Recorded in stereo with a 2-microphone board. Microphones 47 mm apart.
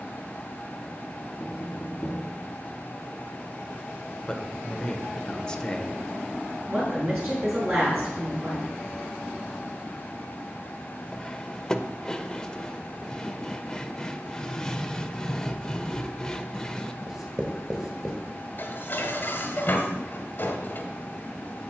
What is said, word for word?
But Maria could not stay. What the mischief is a last? He inquired.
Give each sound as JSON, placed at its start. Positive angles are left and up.
{"t": 1.2, "sound": "knocking", "side_deg": 55, "distance_m": 2.5}
{"t": 4.3, "sound": "a man speaking", "side_deg": 20, "distance_m": 0.8}
{"t": 6.7, "sound": "a woman speaking", "side_deg": -50, "distance_m": 3.5}
{"t": 11.1, "sound": "cutlery clinking", "side_deg": 15, "distance_m": 0.5}
{"t": 17.1, "sound": "writing", "side_deg": -15, "distance_m": 1.8}
{"t": 18.6, "sound": "dishes clattering", "side_deg": 50, "distance_m": 1.3}